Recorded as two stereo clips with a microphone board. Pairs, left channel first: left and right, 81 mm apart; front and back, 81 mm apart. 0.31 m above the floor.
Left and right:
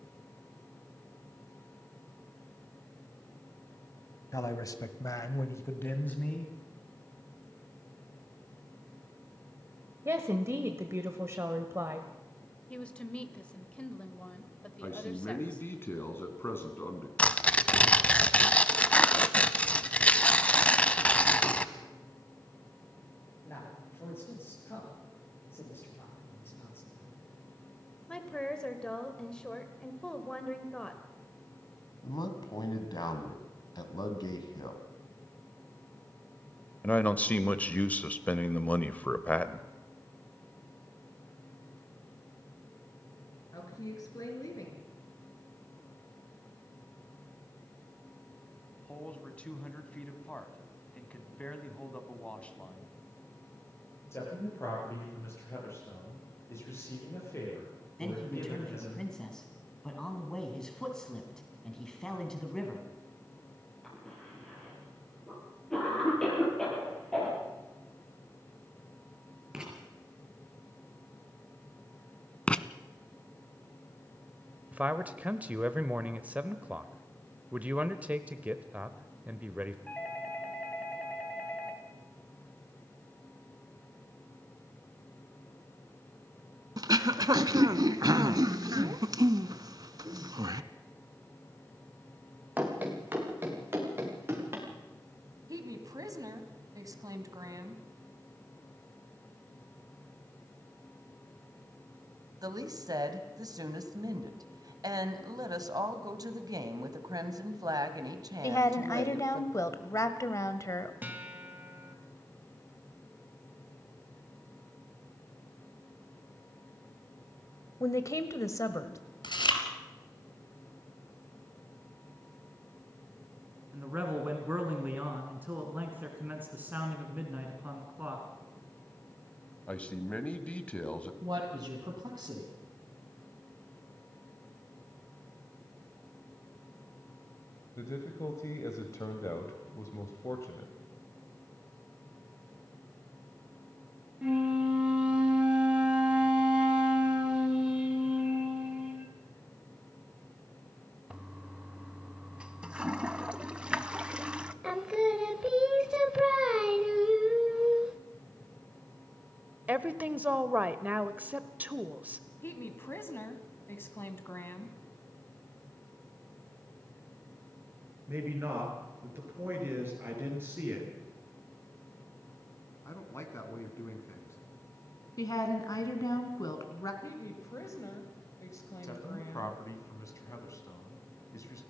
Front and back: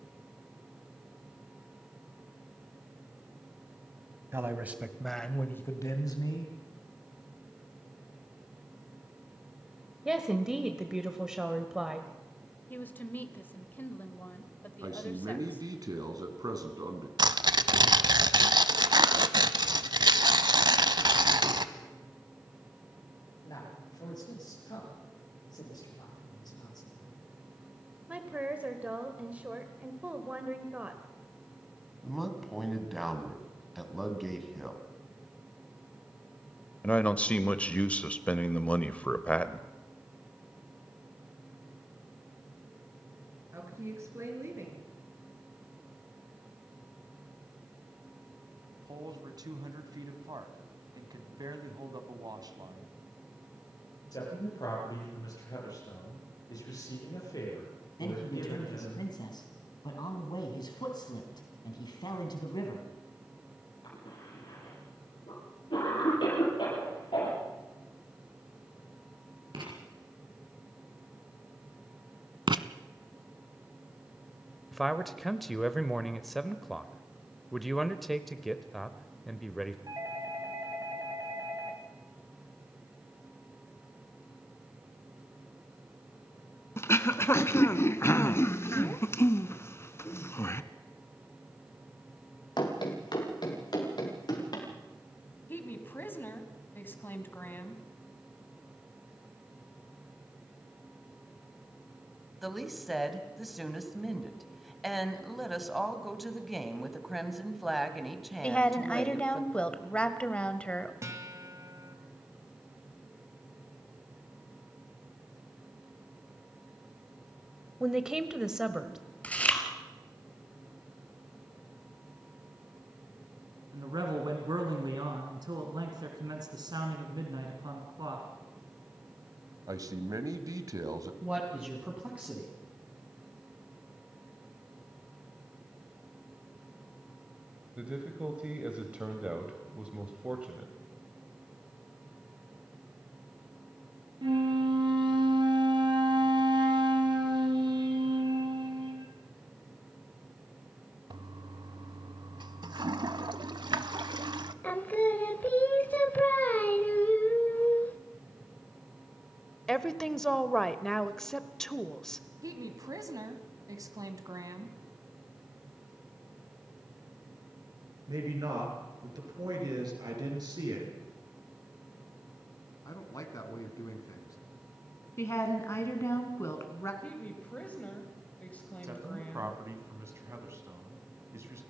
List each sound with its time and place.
4.3 s a man speaking: 130° left, 2.0 m; by 6.5 s 15° left, 2.5 m
10.1 s a woman speaking: 100° right, 1.4 m
12.7 s a woman speaking: 30° left, 1.3 m
14.8 s a man speaking: 150° left, 2.5 m
17.2 s tearing paper: 165° left, 0.6 m
23.4 s a man speaking: 30° left, 8.5 m
28.1 s a woman speaking: 150° left, 1.4 m
32.0 s a man speaking: 95° left, 2.5 m
36.8 s a man speaking: 50° left, 0.9 m
43.5 s a woman speaking: 130° left, 5 m
48.7 s a man speaking: 165° left, 2 m
54.1 s a man speaking: 35° left, 10 m
58.0 s a man speaking: 10° left, 2.5 m
63.8 s a cough: 10° left, 9 m
69.5 s writing: 170° right, 5.5 m
72.5 s writing: 165° left, 0.7 m
74.7 s a man speaking: 85° right, 0.9 m
79.9 s a doorbell: 165° left, 3.5 m
86.8 s throat clearing: 55° right, 0.7 m
92.6 s running footsteps: 20° right, 4 m; by 94.7 s 30° right, 7 m
95.5 s a woman speaking: 60° right, 2 m
102.4 s a woman speaking: 90° right, 1.9 m
108.4 s a woman speaking: 70° left, 1.4 m
111.0 s a guitar: 150° right, 1.9 m
117.8 s a woman speaking: 105° left, 1.2 m
119.2 s chewing: 75° left, 2 m
123.7 s a man speaking: 155° right, 3 m
129.7 s a man speaking: 160° left, 1.5 m
131.2 s a man speaking: 105° right, 3 m
137.8 s a man speaking: 115° left, 1.7 m
144.2 s a flute: 165° right, 2.5 m
151.1 s a toilet flushing: 165° right, 0.6 m
154.6 s singing: 25° right, 0.9 m
159.7 s a woman speaking: 70° right, 0.9 m
162.4 s a woman speaking: 150° left, 1.9 m
168.1 s a man speaking: 150° right, 6 m
172.8 s a man speaking: 40° left, 2.5 m
175.2 s a woman speaking: 55° left, 3 m
177.0 s a woman speaking: 65° left, 1.8 m
178.8 s a man speaking: 130° left, 2.5 m